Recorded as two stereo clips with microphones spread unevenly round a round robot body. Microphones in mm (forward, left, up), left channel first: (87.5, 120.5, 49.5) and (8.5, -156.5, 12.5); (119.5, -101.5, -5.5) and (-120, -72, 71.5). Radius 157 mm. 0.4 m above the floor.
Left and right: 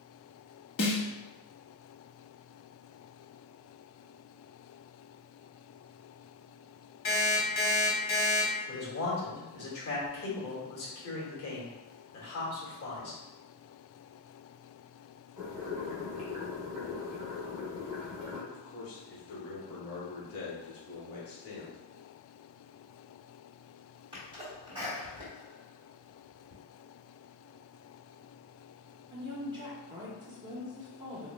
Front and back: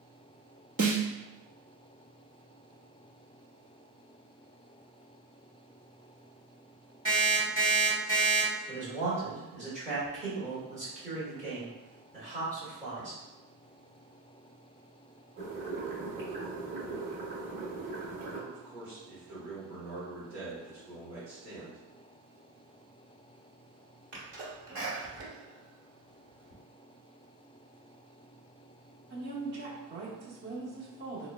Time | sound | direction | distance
0.8 | a snare drum | 130° left | 0.6 m
7.0 | an alarm clock | 90° left | 1.1 m
8.7 | a man speaking | 100° left | 1.1 m
15.4 | boiling | 170° left | 1.6 m
18.5 | a man speaking | 75° left | 1.0 m
24.1 | a sneeze | 165° right | 1.3 m
29.1 | a woman speaking | 150° right | 0.8 m